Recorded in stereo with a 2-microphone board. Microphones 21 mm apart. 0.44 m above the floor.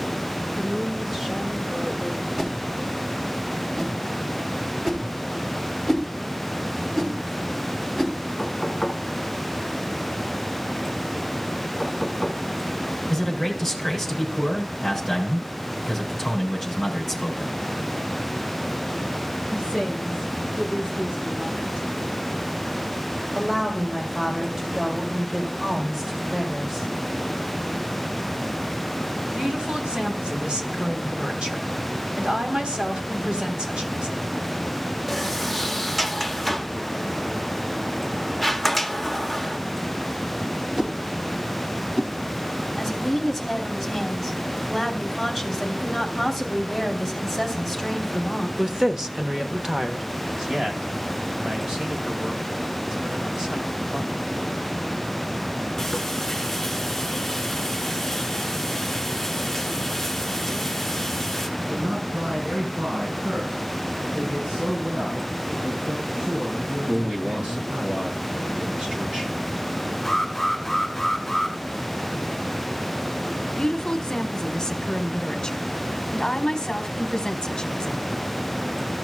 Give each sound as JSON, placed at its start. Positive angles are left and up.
{"t": 0.6, "sound": "a woman speaking", "side_deg": 20, "distance_m": 1.1}
{"t": 2.4, "sound": "a whoosh", "side_deg": -10, "distance_m": 3.5}
{"t": 8.4, "sound": "knocking", "side_deg": 20, "distance_m": 2.5}
{"t": 13.1, "sound": "a man speaking", "side_deg": 0, "distance_m": 4.0}
{"t": 19.5, "sound": "a woman speaking", "side_deg": -60, "distance_m": 6.0}
{"t": 23.3, "sound": "a woman speaking", "side_deg": -20, "distance_m": 2.5}
{"t": 29.3, "sound": "a woman speaking", "side_deg": -65, "distance_m": 2.5}
{"t": 35.1, "sound": "a sliding door", "side_deg": 0, "distance_m": 0.7}
{"t": 40.8, "sound": "a whoosh", "side_deg": -35, "distance_m": 4.0}
{"t": 42.8, "sound": "a woman speaking", "side_deg": -5, "distance_m": 3.0}
{"t": 48.6, "sound": "a woman speaking", "side_deg": -25, "distance_m": 1.1}
{"t": 50.3, "sound": "a man speaking", "side_deg": -35, "distance_m": 2.0}
{"t": 55.8, "sound": "frying", "side_deg": 20, "distance_m": 3.0}
{"t": 61.6, "sound": "a man speaking", "side_deg": -75, "distance_m": 5.0}
{"t": 66.9, "sound": "a man speaking", "side_deg": -50, "distance_m": 5.5}
{"t": 70.0, "sound": "an alarm", "side_deg": 10, "distance_m": 4.5}
{"t": 73.6, "sound": "a woman speaking", "side_deg": 35, "distance_m": 1.2}